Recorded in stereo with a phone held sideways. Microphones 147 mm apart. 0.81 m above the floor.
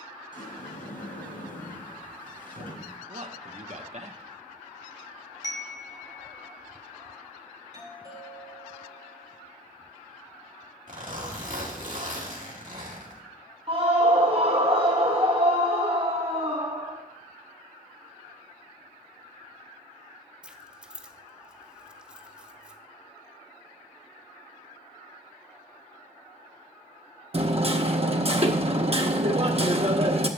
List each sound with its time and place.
0.3 s a sliding door: 80° left, 3.5 m
3.1 s a man speaking: 50° right (ahead or behind), 1.0 m
5.4 s a chime: 25° right (ahead or behind), 1.0 m
7.7 s a doorbell: 30° right (ahead or behind), 6 m
10.9 s a zipper: 60° right (ahead or behind), 2 m
13.7 s a scream: 40° right (ahead or behind), 1.1 m
20.4 s keys jangling: 5° right (ahead or behind), 0.7 m
27.3 s hammering: 45° right (ahead or behind), 0.7 m